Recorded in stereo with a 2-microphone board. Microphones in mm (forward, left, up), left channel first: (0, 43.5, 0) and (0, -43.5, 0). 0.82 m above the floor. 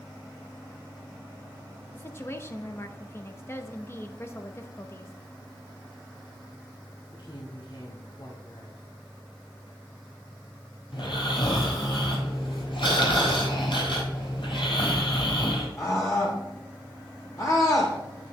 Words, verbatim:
The situation, remarked the Phoenix, does indeed bristle with difficulties. The king became quite red. Ah! Ah!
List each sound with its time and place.
1.9 s a woman speaking: 25° left (ahead or behind), 0.8 m
7.1 s a woman speaking: 60° left (ahead or behind), 2.5 m
10.9 s snoring: 75° left (ahead or behind), 3.5 m
15.8 s a scream: 40° left (ahead or behind), 3 m